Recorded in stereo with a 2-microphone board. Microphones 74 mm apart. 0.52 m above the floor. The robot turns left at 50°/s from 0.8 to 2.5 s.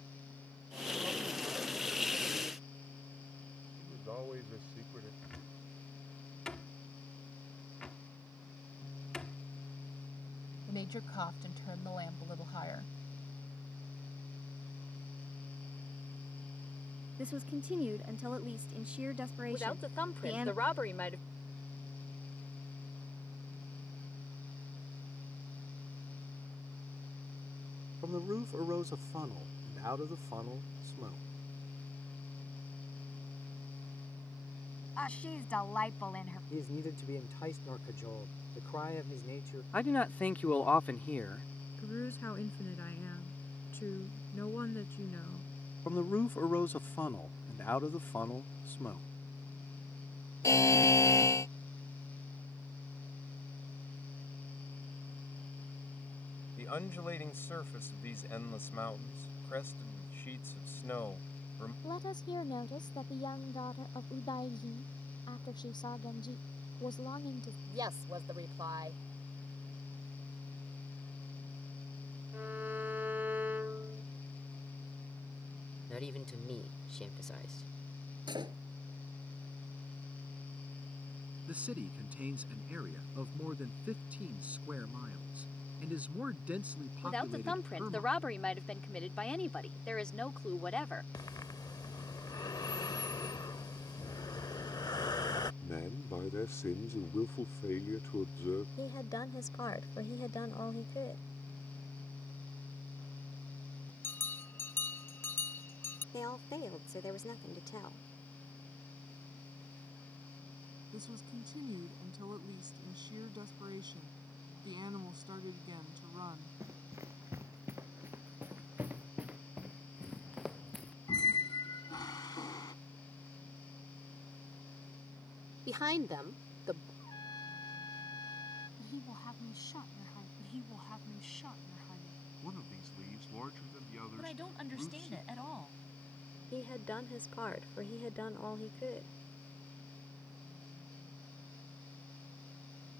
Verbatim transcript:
It was always a secret. The Major coughed and turned the lamp a little higher. This was continued until at least in sheer desperation. Without the thumbprint, the, the robbery might have... From the roof arose a funnel, and out of the funnel, smoke. Ah, she's delightful in her... He is neither to be enticed nor cajoled. The cry of his nature... I do not think you will often hear... Peruse how infinite I am, to no one that you know. From the roof arose a funnel, and out of the funnel, smoke. The undulating surface of these endless mountains, crested with sheets of snow... Let us here notice that the young daughter of Udaiji, after she saw Genji, was longing to... Yes, was the reply. Not even to me, she emphasized. The city contains an area of more than fifteen square miles and is more densely populated. Without the thumbprint, the robbery might have been committed by anybody. There is no clue whatever. Men, by their sins and willful failure to observe... He had done his part, for he had done all he could. They all failed, so there was nothing to tell. This was continued until at least in sheer desperation, the animal started again to run. Behind them, the... He will have me shot, Your Highness. He will have me shot, Your Highness. One of these leaves, larger than the others... But I don't understand it at all. He had done his part, for he had done all he could.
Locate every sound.
3.8 s a man speaking: 20° right (ahead or behind)
5.2 s a cupboard door: 10° left (ahead or behind)
10.7 s a woman speaking: 70° left (ahead or behind)
17.2 s a woman speaking: 20° right (ahead or behind)
19.5 s a woman speaking: 25° left (ahead or behind)
28.0 s a man speaking: 50° right (ahead or behind)
35.0 s a woman speaking: 15° left (ahead or behind)
36.5 s a man speaking: 45° left (ahead or behind)
39.7 s a man speaking: 20° left (ahead or behind)
41.8 s a woman speaking: 30° left (ahead or behind)
45.9 s a man speaking: 25° left (ahead or behind)
50.4 s a buzzer: 45° left (ahead or behind)
56.6 s a man speaking: 30° left (ahead or behind)
61.8 s a woman speaking: 80° left
67.7 s a woman speaking: 65° right (ahead or behind)
72.3 s a violin: 25° right (ahead or behind)
75.9 s a man speaking: 10° left (ahead or behind)
78.3 s a door slam: 80° right
81.5 s a man speaking: 20° right (ahead or behind)
87.0 s a woman speaking: 10° left (ahead or behind)
91.1 s breathing: 60° left (ahead or behind)
95.6 s a man speaking: 35° left (ahead or behind)
98.8 s a woman speaking: 55° left (ahead or behind)
104.0 s a bell: 30° left (ahead or behind)
106.1 s a woman speaking: 60° left (ahead or behind)
110.9 s a woman speaking: 75° right (ahead or behind)
116.6 s running footsteps: 40° right (ahead or behind); by 121.0 s 5° left (ahead or behind)
121.1 s a squeak: 70° left (ahead or behind)
125.7 s a woman speaking: 55° right (ahead or behind)
127.0 s a trumpet: 70° left (ahead or behind)
128.8 s a woman speaking: 60° left (ahead or behind)
130.4 s a woman speaking: 5° left (ahead or behind)
132.4 s a man speaking: 10° left (ahead or behind)
134.2 s a woman speaking: centre (ahead or behind)
136.5 s a woman speaking: 20° left (ahead or behind)